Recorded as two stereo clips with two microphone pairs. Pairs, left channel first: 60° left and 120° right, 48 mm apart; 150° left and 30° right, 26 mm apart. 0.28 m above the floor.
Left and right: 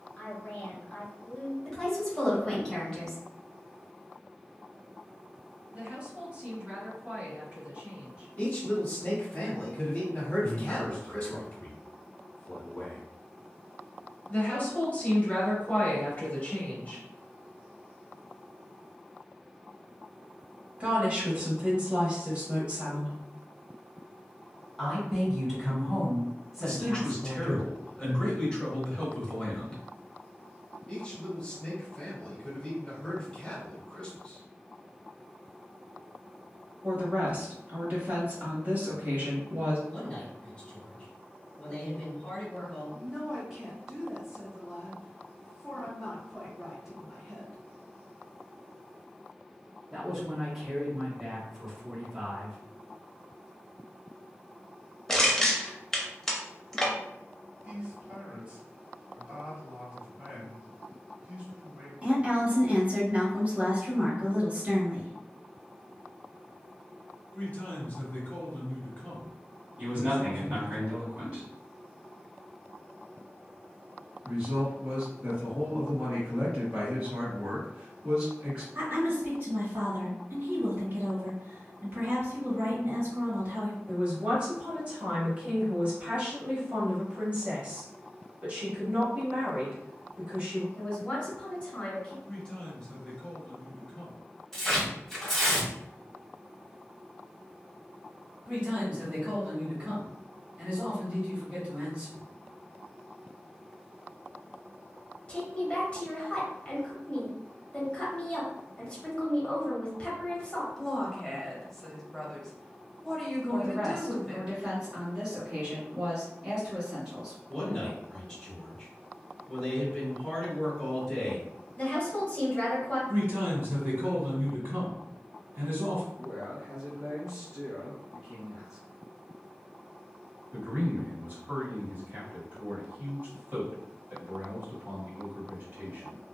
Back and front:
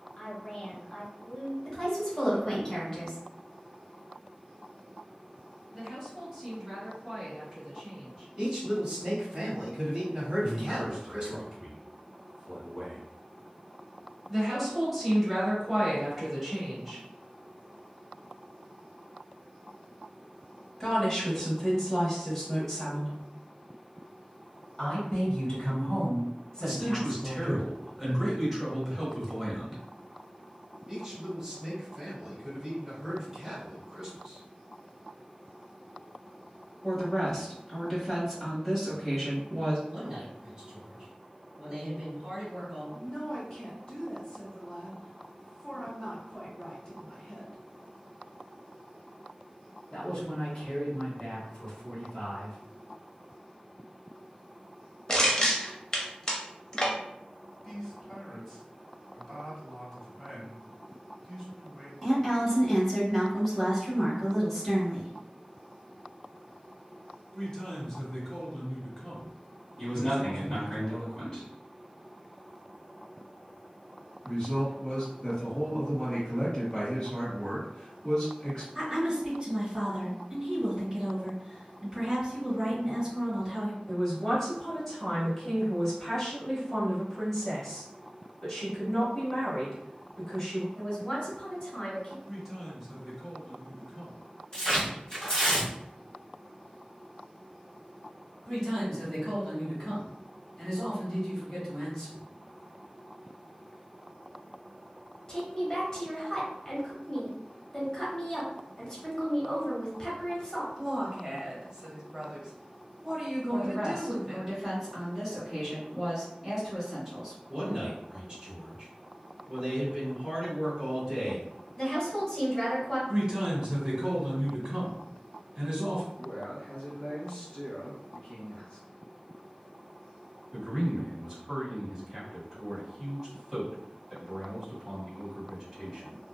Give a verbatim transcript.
I ran, I flew. The place was full of quaint characters. The household seemed rather quiet after the change. Each little snake family could have eaten a herd of cows. Restaurant we fled away. The household seemed rather quiet after the change. Garnish with some thin slices of smoked salmon. I beg you to come home. The stench was terrible and greatly troubled the health of the land. Each little snake family could have eaten a herd of cattle at Christmas. For the rest, our defense on this occasion was... One night, Prince George, when they had been hard at work all... No, I can't do that, said the lad, for I'm not quite right in my head. That was when I carried my back for forty-five. These pirates, a bad lot of men, used to make... Aunt Allison answered Malcolm's last remark a little sternly. Three times have they called on you to come. He was nothing if not grandiloquent. The result was that the whole of the money collected by his hard work was ex- I, I must speak to my father, and he will think it over. And perhaps he will write and ask Ronald how he... There was once upon a time a king who was passionately fond of a princess, but she could not be married because she... There was once upon a time a king... Three times have they called on you to come. Three times have they called on you to come, and as often did you forget to answer. Take me back to your hut and cook me, then cut me up and sprinkle me over with pepper and salt. Blockhead, said his brothers. What are you going to do with it? Our defense on this occasion was as to essentials. One night, Prince George, when they had been hard at work all day. The household seemed rather quiet. Three times have they called on you to come, and as often... Well, has it lain still? The king asked. The green man was hurrying his captive toward a huge thoat that browsed upon the ogre vegetation.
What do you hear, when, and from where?
0.2 s a woman speaking: 85° left, 1.4 m
1.6 s a woman speaking: 120° left, 1.5 m
5.7 s a woman speaking: 80° right, 2.0 m
8.4 s a man speaking: 15° left, 1.3 m
10.4 s a man speaking: 10° left, 1.3 m
14.3 s a woman speaking: 50° left, 1.0 m
20.8 s a woman speaking: 135° right, 1.0 m
24.8 s a woman speaking: 155° left, 1.4 m
26.6 s a man speaking: 35° left, 0.9 m
30.9 s a man speaking: 10° left, 1.2 m
36.8 s a woman speaking: 120° right, 1.2 m
39.9 s a man speaking: straight ahead, 1.9 m
42.9 s a woman speaking: straight behind, 1.4 m
49.9 s a man speaking: straight behind, 1.3 m
55.1 s crushing: 130° left, 0.6 m
57.6 s a man speaking: 150° right, 1.7 m
62.0 s a woman speaking: 130° right, 1.0 m
67.3 s a man speaking: 85° left, 1.0 m
69.8 s a man speaking: 150° right, 1.7 m
74.2 s a man speaking: 175° right, 1.8 m
78.8 s a woman speaking: 90° right, 1.9 m
83.9 s a man speaking: 135° right, 1.2 m
90.8 s a man speaking: 100° left, 1.0 m
92.2 s a man speaking: 35° left, 1.2 m
94.5 s tearing paper: 130° left, 1.5 m
98.5 s a man speaking: 150° right, 1.7 m
105.3 s a woman speaking: 105° left, 1.0 m
110.8 s a woman speaking: 20° right, 0.9 m
113.5 s a woman speaking: 90° right, 1.3 m
117.5 s a man speaking: 30° right, 1.6 m
121.8 s a woman speaking: 100° left, 1.3 m
123.1 s a man speaking: 85° right, 1.7 m
126.1 s a man speaking: straight behind, 1.4 m
130.5 s a man speaking: 120° right, 1.8 m